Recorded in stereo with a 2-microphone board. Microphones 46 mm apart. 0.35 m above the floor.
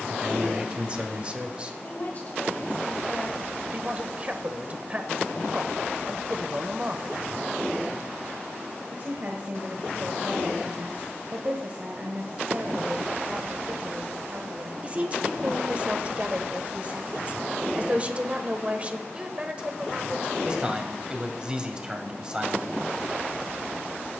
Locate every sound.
0.1 s a man speaking: 25° right (ahead or behind), 1.5 m
1.8 s a woman speaking: 40° left (ahead or behind), 1.4 m
3.7 s a man speaking: 30° right (ahead or behind), 1.0 m
8.9 s a woman speaking: 40° right (ahead or behind), 1.5 m
14.8 s a woman speaking: 30° right (ahead or behind), 1.0 m
19.1 s a woman speaking: 20° right (ahead or behind), 1.3 m
20.4 s a man speaking: 20° right (ahead or behind), 1.8 m